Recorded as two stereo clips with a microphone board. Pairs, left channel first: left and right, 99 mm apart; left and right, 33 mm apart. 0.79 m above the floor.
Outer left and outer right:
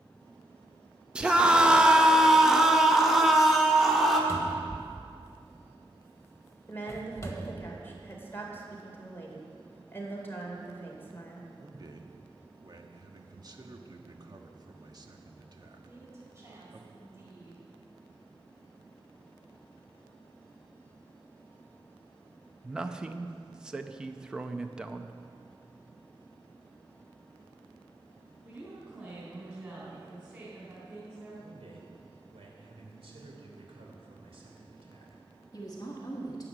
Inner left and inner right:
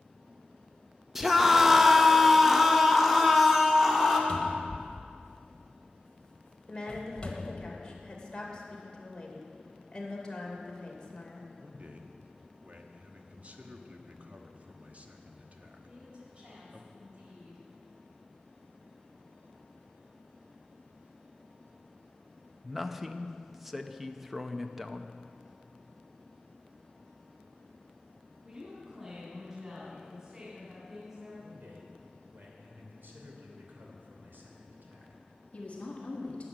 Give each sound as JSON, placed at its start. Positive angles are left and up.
{"t": 1.1, "sound": "a scream", "side_deg": -10, "distance_m": 0.7}
{"t": 4.3, "sound": "a cupboard door", "side_deg": 30, "distance_m": 1.2}
{"t": 6.7, "sound": "a woman speaking", "side_deg": 25, "distance_m": 2.5}
{"t": 11.6, "sound": "a man speaking", "side_deg": -45, "distance_m": 1.1}
{"t": 15.8, "sound": "a woman speaking", "side_deg": -30, "distance_m": 4.5}
{"t": 22.6, "sound": "a man speaking", "side_deg": -5, "distance_m": 0.6}
{"t": 28.4, "sound": "a woman speaking", "side_deg": -25, "distance_m": 3.0}
{"t": 31.4, "sound": "a man speaking", "side_deg": -80, "distance_m": 3.0}
{"t": 35.5, "sound": "a woman speaking", "side_deg": 40, "distance_m": 1.6}